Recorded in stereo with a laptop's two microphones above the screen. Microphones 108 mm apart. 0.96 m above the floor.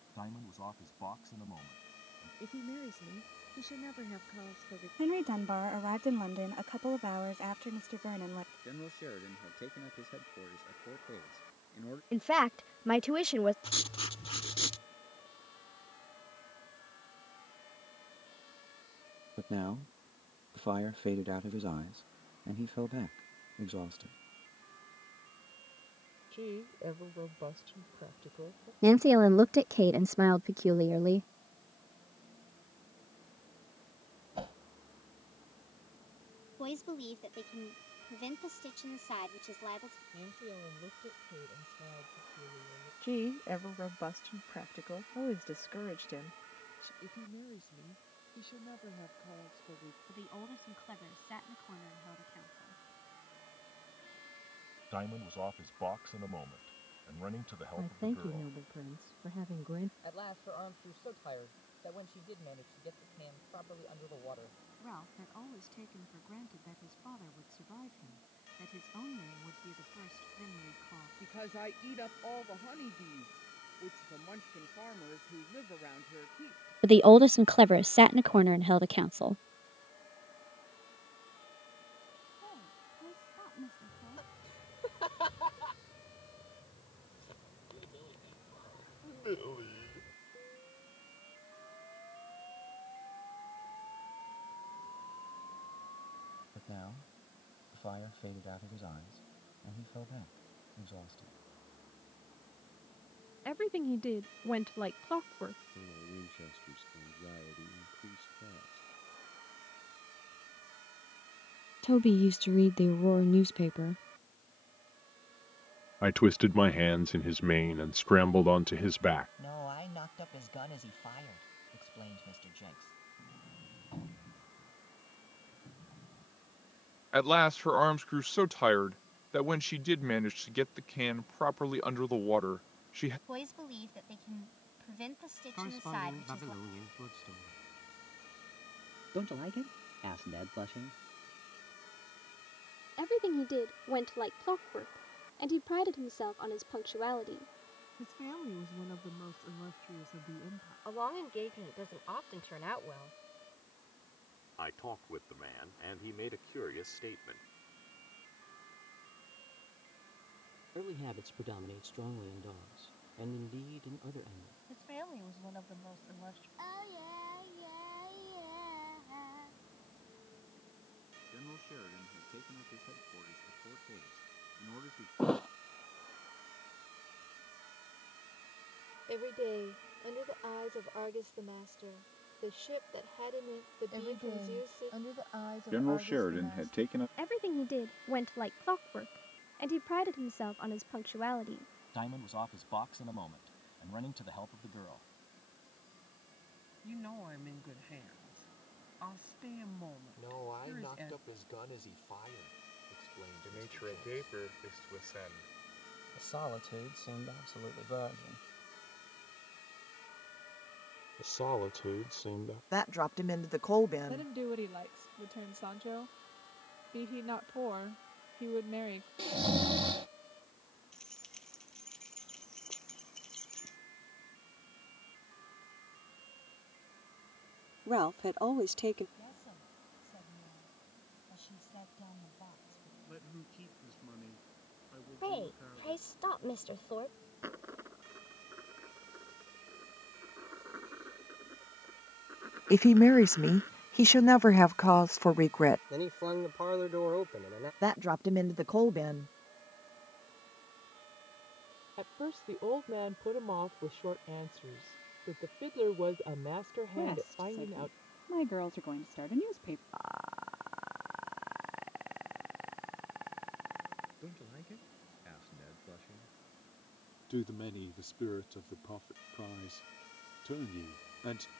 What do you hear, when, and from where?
0.1 s a man speaking: 35° left (ahead or behind)
2.4 s a woman speaking: 35° left (ahead or behind)
5.0 s a woman speaking: 65° right (ahead or behind)
8.7 s a man speaking: 35° left (ahead or behind)
12.1 s a woman speaking: 5° right (ahead or behind)
13.6 s writing: 60° left (ahead or behind)
19.4 s a man speaking: 55° right (ahead or behind)
26.3 s a woman speaking: 65° right (ahead or behind)
28.8 s a woman speaking: 25° right (ahead or behind)
34.4 s a whoosh: 55° right (ahead or behind)
36.6 s a woman speaking: 75° left (ahead or behind)
40.1 s a woman speaking: 70° right (ahead or behind)
43.0 s a woman speaking: 20° left (ahead or behind)
47.0 s a woman speaking: 45° left (ahead or behind)
50.1 s a woman speaking: 15° left (ahead or behind)
54.9 s a man speaking: 15° right (ahead or behind)
57.8 s a woman speaking: 50° right (ahead or behind)
60.0 s a man speaking: 55° left (ahead or behind)
64.8 s a woman speaking: 10° left (ahead or behind)
71.2 s a woman speaking: 25° left (ahead or behind)
76.8 s a woman speaking: 65° right (ahead or behind)
82.4 s a woman speaking: 40° left (ahead or behind)
83.9 s laughter: 60° left (ahead or behind)
90.3 s an explosion: 60° left (ahead or behind)
96.5 s a man speaking: 55° left (ahead or behind)
103.5 s a woman speaking: 15° left (ahead or behind)
105.8 s a man speaking: 70° left (ahead or behind)
111.8 s a woman speaking: 65° left (ahead or behind)
116.0 s a man speaking: 10° left (ahead or behind)
119.4 s a man speaking: 65° left (ahead or behind)
123.2 s a sliding door: 55° left (ahead or behind)
127.1 s a man speaking: centre (ahead or behind)
133.3 s a woman speaking: 10° right (ahead or behind)
135.5 s a man speaking: 5° left (ahead or behind)
139.1 s a man speaking: 75° right (ahead or behind)
143.0 s a woman speaking: 45° left (ahead or behind)
148.0 s a woman speaking: 30° left (ahead or behind)
150.8 s a woman speaking: 15° left (ahead or behind)
154.6 s a man speaking: 35° left (ahead or behind)
160.8 s a man speaking: 70° right (ahead or behind)
164.7 s a woman speaking: 10° left (ahead or behind)
166.6 s singing: 35° right (ahead or behind)
171.3 s a man speaking: 25° right (ahead or behind)
175.2 s a thud: 5° left (ahead or behind)
179.1 s a woman speaking: 70° right (ahead or behind)
183.9 s a woman speaking: 40° right (ahead or behind)
185.7 s a man speaking: 15° right (ahead or behind)
187.2 s a woman speaking: 20° left (ahead or behind)
191.9 s a man speaking: 50° left (ahead or behind)
196.8 s a woman speaking: 10° right (ahead or behind)
200.2 s a man speaking: 60° left (ahead or behind)
203.4 s a man speaking: 10° left (ahead or behind)
206.2 s a man speaking: 55° left (ahead or behind)
211.2 s a man speaking: 80° left
212.7 s a man speaking: 30° left (ahead or behind)
214.1 s a woman speaking: 60° right (ahead or behind)
219.2 s snoring: 55° right (ahead or behind)
220.9 s keys jangling: 5° left (ahead or behind)
227.9 s a woman speaking: 65° right (ahead or behind)
229.2 s a woman speaking: 65° left (ahead or behind)
233.1 s a man speaking: 5° left (ahead or behind)
235.2 s a woman speaking: 60° left (ahead or behind)
237.4 s a dropped coin: 25° right (ahead or behind)
242.7 s a woman speaking: 25° left (ahead or behind)
245.9 s a man speaking: 35° right (ahead or behind)
247.8 s a man speaking: 35° right (ahead or behind)
252.0 s a woman speaking: 85° right
257.0 s a woman speaking: 70° left (ahead or behind)
259.9 s a rattle: 15° right (ahead or behind)
264.2 s a man speaking: 5° right (ahead or behind)
267.3 s a man speaking: 55° left (ahead or behind)